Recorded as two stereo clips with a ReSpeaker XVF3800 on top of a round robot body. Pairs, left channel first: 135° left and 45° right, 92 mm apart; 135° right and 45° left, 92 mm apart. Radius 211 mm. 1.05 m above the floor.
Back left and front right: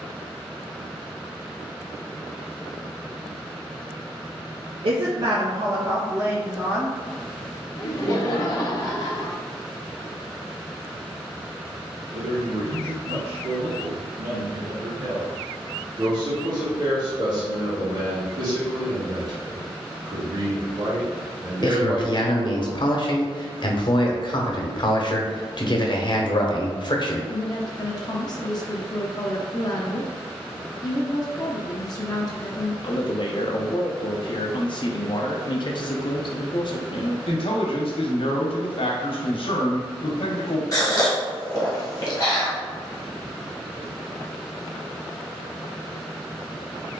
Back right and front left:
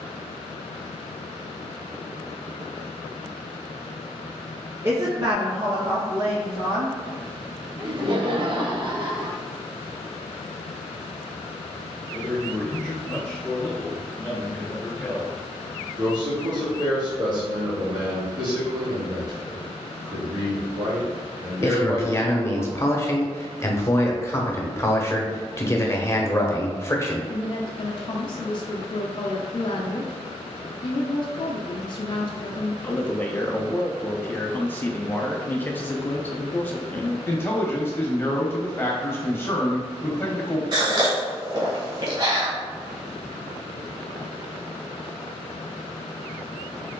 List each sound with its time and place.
4.8 s a woman speaking: 20° right, 0.7 m; by 7.0 s 25° left, 2.5 m
7.8 s laughter: 85° left, 1.2 m
12.1 s a man speaking: 55° right, 1.3 m
16.0 s a man speaking: straight ahead, 1.8 m
21.6 s a man speaking: 165° left, 1.1 m
27.3 s a woman speaking: 175° right, 0.6 m
32.8 s a man speaking: 155° left, 0.7 m
37.3 s a man speaking: 160° left, 1.1 m
40.7 s a gasp: 85° left, 1.6 m